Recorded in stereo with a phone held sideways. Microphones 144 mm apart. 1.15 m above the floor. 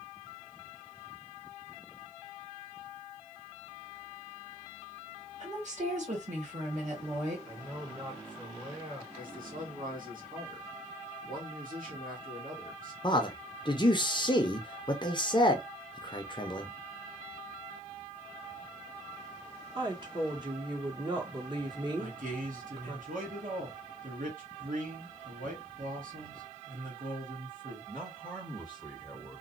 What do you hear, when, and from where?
5.4 s a woman speaking: 55° right (ahead or behind), 1.8 m
7.5 s a man speaking: 30° right (ahead or behind), 1.3 m
9.2 s a man speaking: 75° right (ahead or behind), 1.7 m
13.0 s a man speaking: 30° left (ahead or behind), 0.5 m
19.8 s a woman speaking: 30° right (ahead or behind), 1.2 m
22.0 s a man speaking: 65° right (ahead or behind), 1.6 m
27.9 s a man speaking: 85° right, 2 m